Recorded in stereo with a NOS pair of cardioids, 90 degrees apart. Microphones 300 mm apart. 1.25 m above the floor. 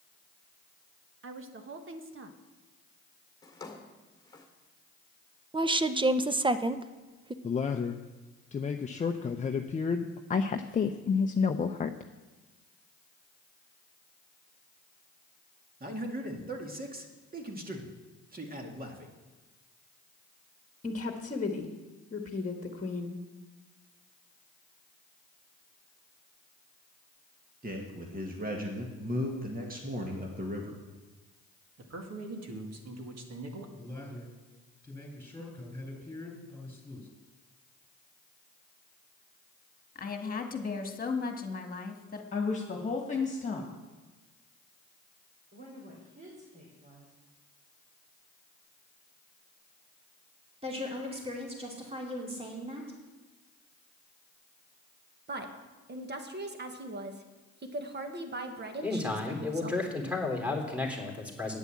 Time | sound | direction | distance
1.2 | a woman speaking | 40° right | 1.2 m
3.4 | a drawer | 10° left | 1.9 m
5.5 | a woman speaking | 15° right | 0.7 m
7.4 | a man speaking | 25° left | 0.6 m
10.3 | a woman speaking | 25° left | 0.6 m
15.8 | a man speaking | 30° right | 2 m
20.8 | a woman speaking | 25° left | 1.5 m
27.6 | a man speaking | 30° right | 1.8 m
31.8 | a man speaking | 55° right | 2 m
33.8 | a man speaking | 10° left | 4 m
40.0 | a woman speaking | 30° left | 1.8 m
42.3 | a woman speaking | 25° left | 1.9 m
45.5 | a woman speaking | 40° right | 3.5 m
50.6 | a woman speaking | 20° right | 3 m
55.3 | a woman speaking | 35° right | 1.6 m
58.8 | a man speaking | 5° right | 3 m